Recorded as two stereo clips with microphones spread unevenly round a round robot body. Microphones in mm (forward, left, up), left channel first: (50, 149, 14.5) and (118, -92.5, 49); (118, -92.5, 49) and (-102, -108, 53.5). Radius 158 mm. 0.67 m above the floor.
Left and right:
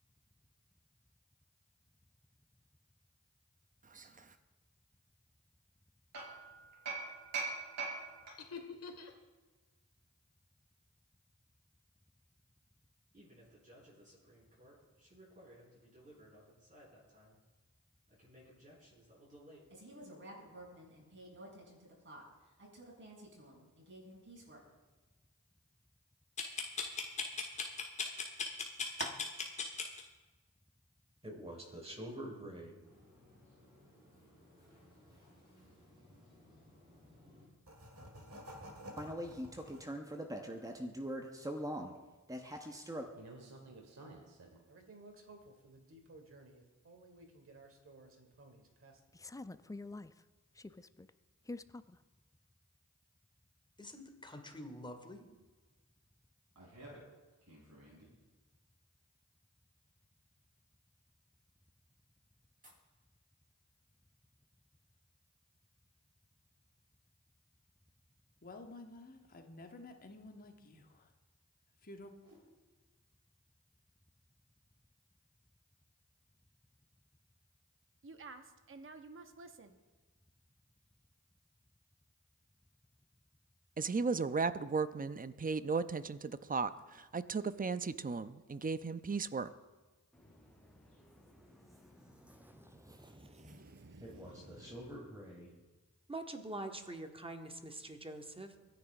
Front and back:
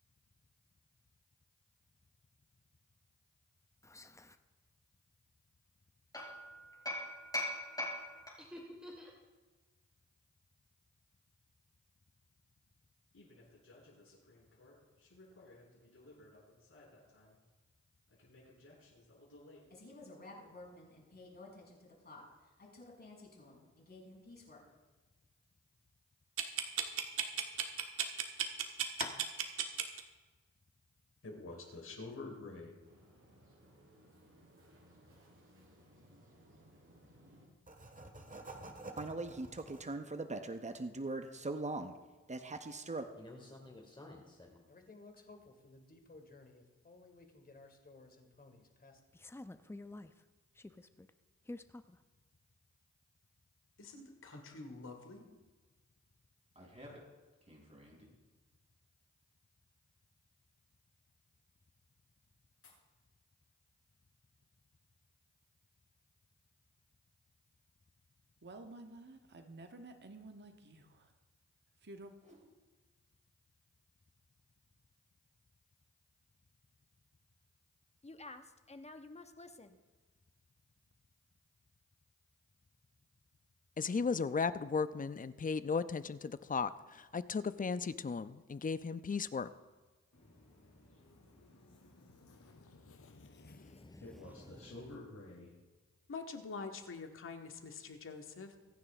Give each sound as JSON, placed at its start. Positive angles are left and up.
{"t": 3.8, "sound": "whispering", "azimuth_deg": -50, "distance_m": 0.8}
{"t": 6.1, "sound": "hammering", "azimuth_deg": -70, "distance_m": 4.5}
{"t": 8.4, "sound": "laughter", "azimuth_deg": 95, "distance_m": 2.5}
{"t": 13.1, "sound": "a man speaking", "azimuth_deg": -15, "distance_m": 8.5}
{"t": 19.7, "sound": "a woman speaking", "azimuth_deg": -35, "distance_m": 6.5}
{"t": 26.4, "sound": "ticking", "azimuth_deg": 170, "distance_m": 1.3}
{"t": 29.0, "sound": "tapping", "azimuth_deg": -35, "distance_m": 1.6}
{"t": 31.2, "sound": "a man speaking", "azimuth_deg": -5, "distance_m": 3.5}
{"t": 32.8, "sound": "footsteps", "azimuth_deg": -155, "distance_m": 8.5}
{"t": 37.7, "sound": "writing", "azimuth_deg": -120, "distance_m": 1.7}
{"t": 39.0, "sound": "a man speaking", "azimuth_deg": -155, "distance_m": 0.8}
{"t": 43.1, "sound": "a man speaking", "azimuth_deg": -65, "distance_m": 2.5}
{"t": 44.7, "sound": "a man speaking", "azimuth_deg": -40, "distance_m": 2.5}
{"t": 49.1, "sound": "a woman speaking", "azimuth_deg": 70, "distance_m": 0.5}
{"t": 53.8, "sound": "a man speaking", "azimuth_deg": 35, "distance_m": 2.0}
{"t": 56.5, "sound": "a man speaking", "azimuth_deg": -115, "distance_m": 6.0}
{"t": 62.6, "sound": "a pop", "azimuth_deg": -20, "distance_m": 7.5}
{"t": 68.4, "sound": "a woman speaking", "azimuth_deg": 150, "distance_m": 1.2}
{"t": 72.2, "sound": "a whoosh", "azimuth_deg": -120, "distance_m": 4.0}
{"t": 78.0, "sound": "a woman speaking", "azimuth_deg": -45, "distance_m": 1.2}
{"t": 83.8, "sound": "a woman speaking", "azimuth_deg": -25, "distance_m": 0.6}
{"t": 90.1, "sound": "footsteps", "azimuth_deg": 20, "distance_m": 5.0}
{"t": 94.0, "sound": "a man speaking", "azimuth_deg": 5, "distance_m": 3.0}
{"t": 96.1, "sound": "a woman speaking", "azimuth_deg": -5, "distance_m": 1.5}